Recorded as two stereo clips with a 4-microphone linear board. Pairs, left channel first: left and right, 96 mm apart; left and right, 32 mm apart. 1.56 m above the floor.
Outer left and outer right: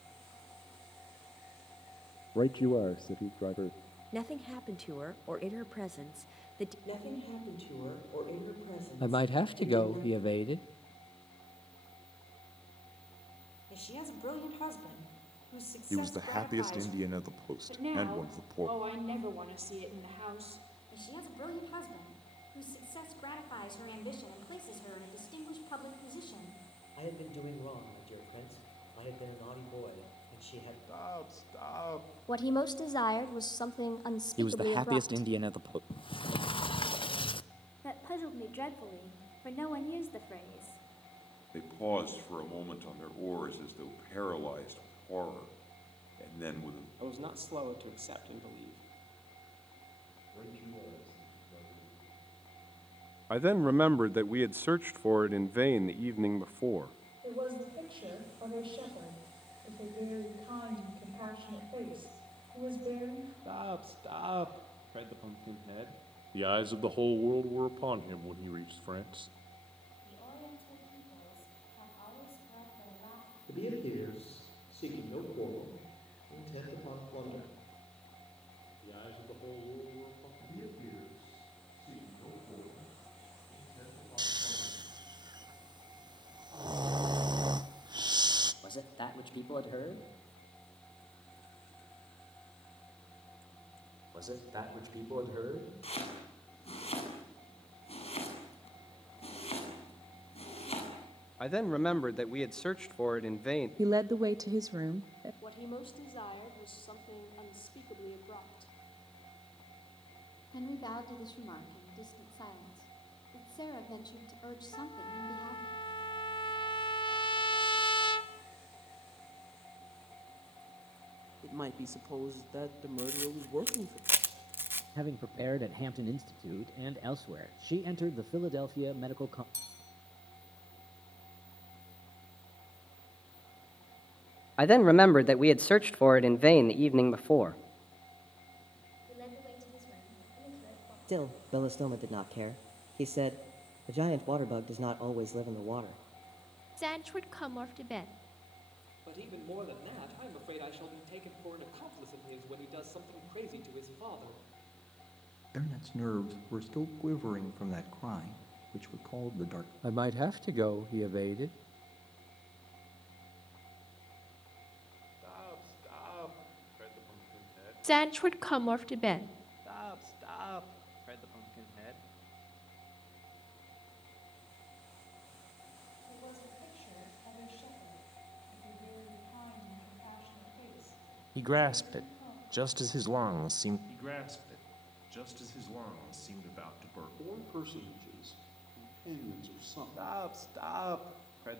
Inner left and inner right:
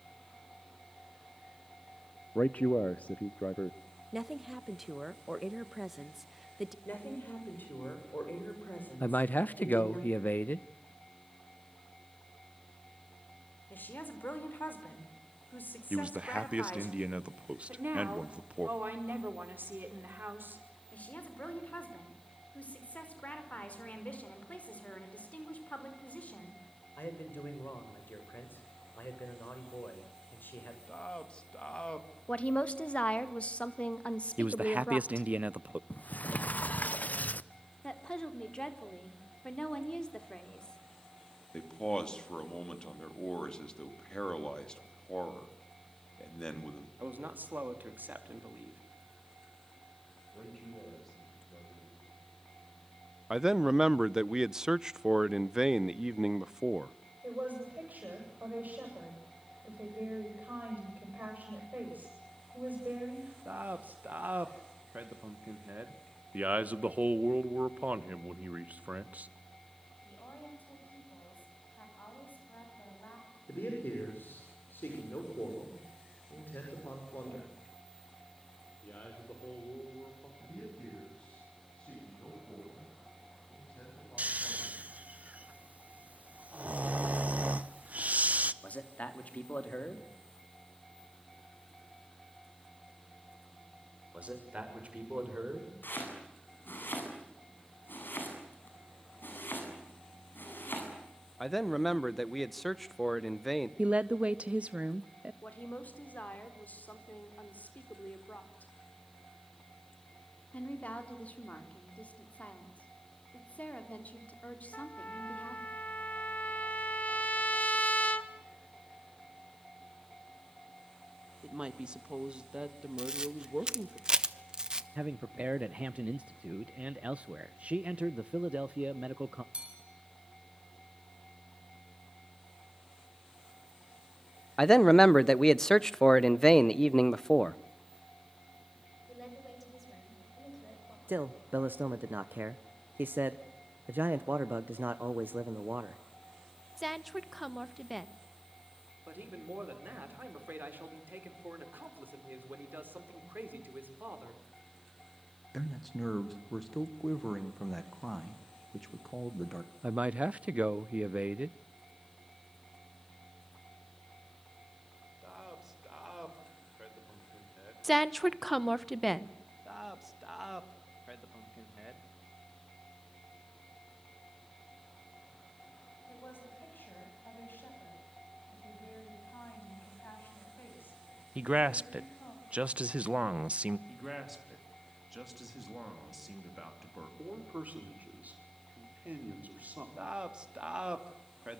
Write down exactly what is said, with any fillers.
Right you are, City Driver. Nothing happened to her, or in her presence. The d Nothing happened to her, or in her presence. I might have to go, he evaded. But she has a brilliant husband, whose success He was the happiest Indian at the post, now, and one for poor. Oh, I never want to see it in the house. And she has a brilliant husband, whose success gratifies her ambition and places her in a distinguished public position. I have been doing wrong, my dear prince. I have been a naughty boy. She had stop, stop. What he most desired was something unspeakably He was the happiest abrupt. Indian at the post. That puzzled me dreadfully, for no one used the phrase. They paused for a moment on their oars as though paralyzed with horror, and then with a... I was not slow to accept and believe. I then remembered that we had searched for it in vain the evening before. It was a picture of a shepherd, with a very kind, compassionate face, who was very... Stop, stop, cried the Pumpkinhead. The eyes of the whole world were upon him when he reached France. The Oriental peoples have always had their lack... It appears, seeking no quarrel, intent upon plunder. The eyes of the whole world were upon him. It appears, seeking no quarrel, intent upon plunder. Was it that which people had heard? Was it that which people had heard? I then remembered that we had searched for it in vain. He led the way to his room. What he most desired was something unspeakably abrupt. Henry bowed to this remark in distant silence, but Sarah ventured to urge something in behalf of It might be supposed that the murderer was working for them. Having prepared at Hampton Institute and elsewhere, she entered the Philadelphia Medical College. I then remembered that we had searched for it in vain the evening before. He led the way to his room, and into it walked. Still, Belostoma did not care. He said, "The giant water bug does not always live in the water." Sanch would come off to bed. But even more than that, I'm afraid I shall be taken for an accomplice of his when he does something crazy to his father. Ernest's nerves were still quivering from that cry, which recalled the dark... I might have to go, he evaded. Stop, stop, cried the Pumpkinhead. Sanch would come off to bed. Stop, stop, cried the Pumpkinhead. It was a picture of a shepherd. He grasped it, just as his lungs seemed... He grasped it, just as his lungs seemed about to burst. Four personages, companions of some... Stop, stop,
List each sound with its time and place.
2.4 s a man speaking: 50° left (ahead or behind), 0.7 m
4.1 s a woman speaking: 5° right (ahead or behind), 1.2 m
6.8 s a woman speaking: 70° left (ahead or behind), 7 m
9.0 s a man speaking: 60° left (ahead or behind), 0.9 m
13.7 s a woman speaking: 75° left (ahead or behind), 4.5 m
15.9 s a man speaking: 40° right (ahead or behind), 1.1 m
17.7 s a woman speaking: 80° right, 5 m
20.9 s a woman speaking: 50° left (ahead or behind), 5 m
27.0 s a man speaking: 85° left, 6 m
30.9 s a man speaking: 35° left (ahead or behind), 3 m
32.3 s a woman speaking: 40° left (ahead or behind), 1.9 m
34.4 s a man speaking: 50° right (ahead or behind), 0.5 m
35.9 s a sliding door: 55° left (ahead or behind), 0.7 m
37.8 s a woman speaking: 20° left (ahead or behind), 3.5 m
41.5 s a man speaking: 20° left (ahead or behind), 3 m
47.0 s a man speaking: 70° right (ahead or behind), 3.5 m
50.3 s a man speaking: 15° left (ahead or behind), 9.5 m
53.3 s a man speaking: 20° right (ahead or behind), 0.6 m
57.2 s a woman speaking: 50° right (ahead or behind), 8 m
63.5 s a man speaking: 65° right (ahead or behind), 1.9 m
66.3 s a man speaking: 55° right (ahead or behind), 1.5 m
70.0 s a woman speaking: 65° left (ahead or behind), 8.5 m
73.5 s a man speaking: 80° left, 6.5 m
78.8 s a man speaking: 50° left (ahead or behind), 5 m
80.4 s a man speaking: 40° left (ahead or behind), 9.5 m
84.2 s snoring: 45° right (ahead or behind), 0.9 m
88.6 s a man speaking: 50° left (ahead or behind), 3.5 m
94.1 s a man speaking: 40° right (ahead or behind), 6.5 m
95.8 s chopping: 85° left, 8 m
101.4 s a man speaking: 5° left (ahead or behind), 1.0 m
103.8 s a woman speaking: 35° right (ahead or behind), 0.7 m
105.4 s a woman speaking: 60° left (ahead or behind), 4 m
110.5 s a woman speaking: 45° left (ahead or behind), 4.5 m
114.7 s a trumpet: 55° left (ahead or behind), 1.7 m
121.4 s a woman speaking: 25° right (ahead or behind), 1.6 m
123.0 s a camera shutter: 20° right (ahead or behind), 1.3 m
125.0 s a man speaking: 40° right (ahead or behind), 0.6 m
129.5 s a bell: 30° right (ahead or behind), 8 m
134.6 s a man speaking: 15° left (ahead or behind), 0.7 m
139.1 s a woman speaking: 5° left (ahead or behind), 9 m
141.1 s a man speaking: 85° right, 1.0 m
146.8 s a woman speaking: 5° right (ahead or behind), 1.5 m
149.1 s a man speaking: 75° right (ahead or behind), 5 m
155.5 s a man speaking: centre (ahead or behind), 1.6 m
159.8 s a man speaking: 40° right (ahead or behind), 0.6 m
165.2 s a man speaking: 15° right (ahead or behind), 6 m
167.8 s a woman speaking: 5° left (ahead or behind), 1.2 m
169.7 s a man speaking: 10° right (ahead or behind), 3 m
176.1 s a woman speaking: 80° left, 8.5 m
181.3 s a man speaking: 40° right (ahead or behind), 1.0 m
183.9 s a man speaking: centre (ahead or behind), 3.5 m
187.2 s a man speaking: 50° right (ahead or behind), 5.5 m
190.0 s a man speaking: 30° right (ahead or behind), 2.5 m